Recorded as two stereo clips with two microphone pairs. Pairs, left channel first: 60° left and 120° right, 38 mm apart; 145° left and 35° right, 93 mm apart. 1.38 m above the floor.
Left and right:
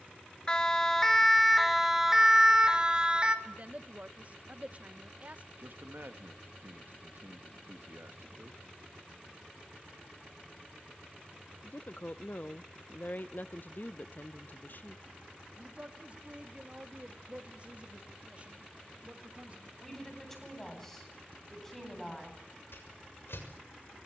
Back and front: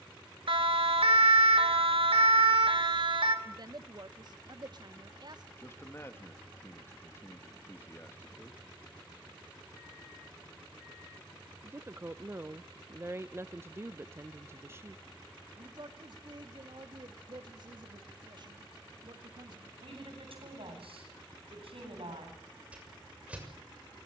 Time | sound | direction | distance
0.5 | a siren | 15° right | 2 m
3.5 | a woman speaking | 75° right | 1.5 m
5.6 | a man speaking | 150° right | 2.5 m
11.6 | a woman speaking | 30° left | 0.5 m
15.6 | a man speaking | 65° right | 3 m
19.8 | a woman speaking | 25° right | 10 m
22.7 | a whoosh | 45° left | 6.5 m